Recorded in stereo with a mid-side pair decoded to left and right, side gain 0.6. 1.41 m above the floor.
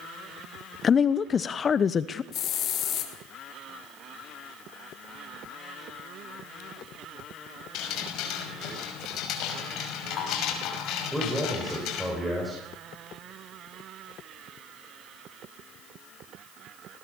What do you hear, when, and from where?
0.8 s a woman speaking: 35° left, 0.7 m
2.3 s a hiss: 55° left, 3.5 m
7.7 s dripping: 65° left, 5 m
11.1 s a man speaking: 5° right, 6.5 m